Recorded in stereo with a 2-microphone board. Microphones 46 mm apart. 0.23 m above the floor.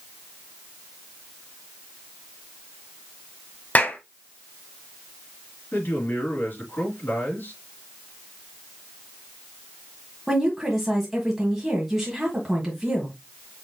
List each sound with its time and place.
3.8 s a clap: 35° left (ahead or behind), 1.0 m
5.7 s a man speaking: 45° left (ahead or behind), 3 m
10.3 s a woman speaking: 10° right (ahead or behind), 1.6 m